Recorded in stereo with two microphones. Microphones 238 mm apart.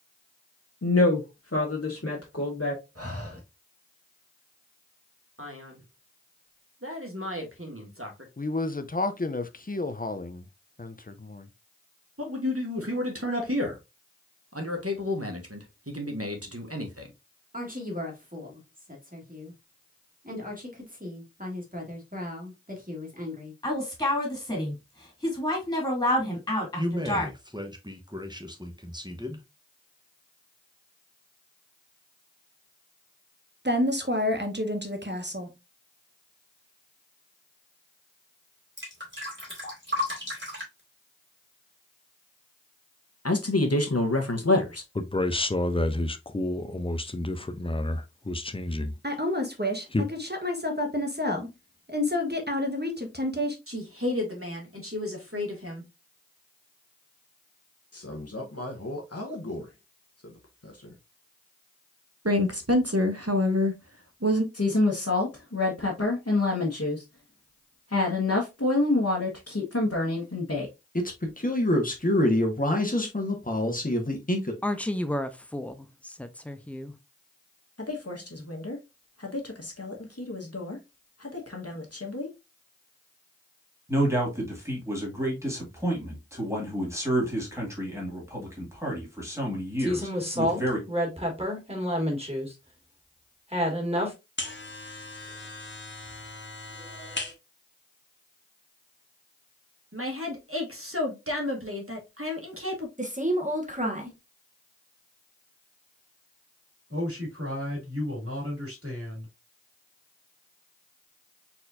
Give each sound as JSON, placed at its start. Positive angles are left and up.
{"t": 0.8, "sound": "a woman speaking", "side_deg": 70, "distance_m": 0.9}
{"t": 3.0, "sound": "breathing", "side_deg": -80, "distance_m": 1.5}
{"t": 5.4, "sound": "a man speaking", "side_deg": -65, "distance_m": 1.5}
{"t": 8.4, "sound": "a man speaking", "side_deg": 35, "distance_m": 0.6}
{"t": 12.2, "sound": "a man speaking", "side_deg": -70, "distance_m": 1.2}
{"t": 14.5, "sound": "a man speaking", "side_deg": -75, "distance_m": 1.2}
{"t": 17.5, "sound": "a woman speaking", "side_deg": -35, "distance_m": 1.9}
{"t": 23.6, "sound": "a woman speaking", "side_deg": 15, "distance_m": 2.5}
{"t": 26.8, "sound": "a man speaking", "side_deg": -20, "distance_m": 1.0}
{"t": 33.6, "sound": "a woman speaking", "side_deg": -45, "distance_m": 1.0}
{"t": 38.8, "sound": "dripping", "side_deg": -55, "distance_m": 2.5}
{"t": 43.2, "sound": "a man speaking", "side_deg": 85, "distance_m": 1.1}
{"t": 45.0, "sound": "a man speaking", "side_deg": 20, "distance_m": 0.5}
{"t": 49.0, "sound": "a woman speaking", "side_deg": -45, "distance_m": 1.2}
{"t": 53.7, "sound": "a woman speaking", "side_deg": -65, "distance_m": 2.0}
{"t": 57.9, "sound": "a man speaking", "side_deg": 80, "distance_m": 1.0}
{"t": 62.2, "sound": "a woman speaking", "side_deg": -80, "distance_m": 0.9}
{"t": 64.5, "sound": "a woman speaking", "side_deg": 80, "distance_m": 1.4}
{"t": 71.0, "sound": "a man speaking", "side_deg": 35, "distance_m": 1.2}
{"t": 74.6, "sound": "a woman speaking", "side_deg": 5, "distance_m": 0.6}
{"t": 77.8, "sound": "a woman speaking", "side_deg": 85, "distance_m": 1.4}
{"t": 83.9, "sound": "a man speaking", "side_deg": -10, "distance_m": 2.0}
{"t": 89.8, "sound": "a woman speaking", "side_deg": -25, "distance_m": 2.0}
{"t": 94.4, "sound": "a buzzer", "side_deg": 50, "distance_m": 1.0}
{"t": 99.9, "sound": "a woman speaking", "side_deg": -65, "distance_m": 1.6}
{"t": 103.0, "sound": "a woman speaking", "side_deg": -30, "distance_m": 1.5}
{"t": 106.9, "sound": "a man speaking", "side_deg": -70, "distance_m": 2.5}